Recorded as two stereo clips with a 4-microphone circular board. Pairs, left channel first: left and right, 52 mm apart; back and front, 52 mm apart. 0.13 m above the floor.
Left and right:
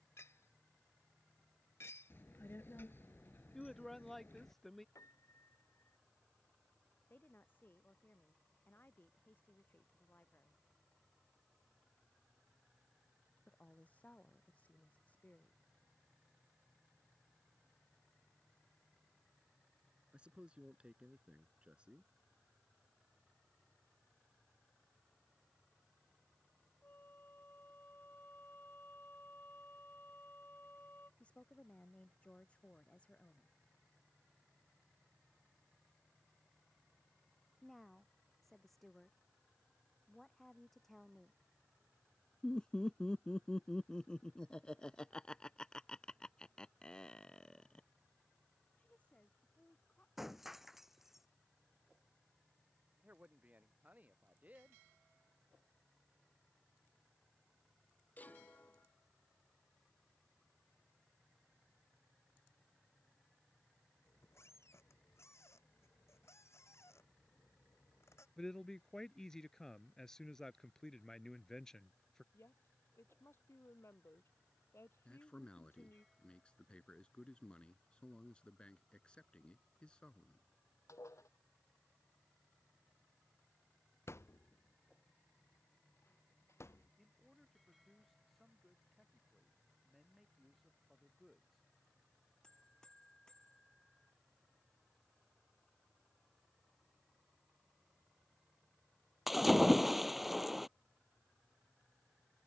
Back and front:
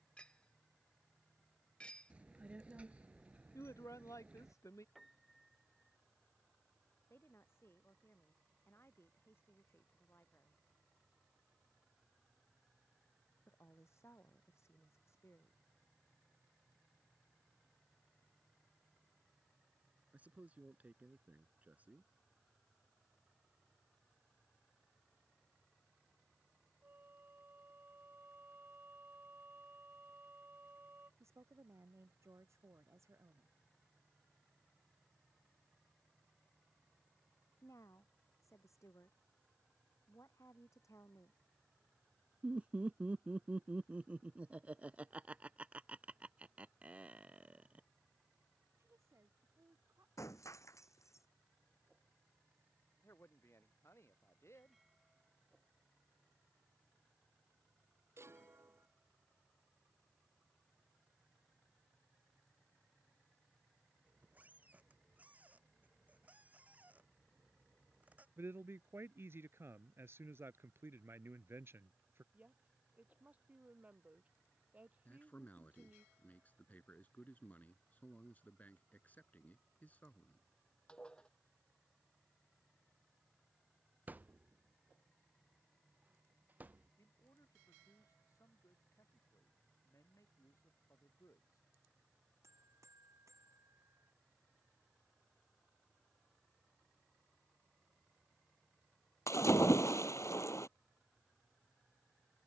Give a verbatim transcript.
I don't know. You would run like this to me. They did not see or hear me, and I beat a hasty retreat to the library. But all is sour at Seena's experience. I suppose you won't take anything, Jessie. He spoke of a man named George Ford as her owner. Now, said the steward, what have you to tell me? There wouldn't be any honey if I did. But it'll be quite easy to come as soon as I've completed my new invention for... Yes, it must be remembered that... That formality continue... makes the paper as good as money so long as the bank accepting it is solemn. In order to produce some goods technically, men make use of other goods.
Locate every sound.
0.2 s a clink: 115° left
2.1 s a child speaking: 60° left
3.5 s a man speaking: 175° left
5.0 s a piano: 85° left
7.1 s a woman speaking: 140° left
13.5 s a woman speaking: 150° left
20.1 s a man speaking: 35° right
26.8 s a flute: 45° left
31.2 s a woman speaking: 25° left
37.6 s a woman speaking: 175° left
42.4 s laughter: 30° left
48.8 s a woman speaking: 25° left
50.2 s breaking glass: 175° right
53.0 s a man speaking: 150° right
58.2 s a chime: 30° left
64.0 s a squeak: 60° left
68.4 s a man speaking: 15° left
72.3 s a woman speaking: 55° left
75.0 s a man speaking: 150° left
80.9 s dishes clattering: 110° left
84.1 s a thud: 55° left
87.0 s a man speaking: straight behind
92.4 s a buzzer: 15° left
99.3 s a splash: 175° right